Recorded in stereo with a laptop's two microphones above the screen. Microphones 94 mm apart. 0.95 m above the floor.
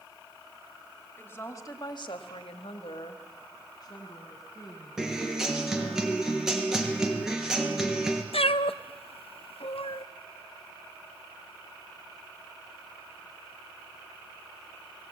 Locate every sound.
1.2 s a woman speaking: 20° left (ahead or behind), 2.0 m; by 6.0 s 30° left (ahead or behind), 5 m
5.0 s a guitar: 5° right (ahead or behind), 3 m
8.3 s a cat meowing: 80° left, 0.6 m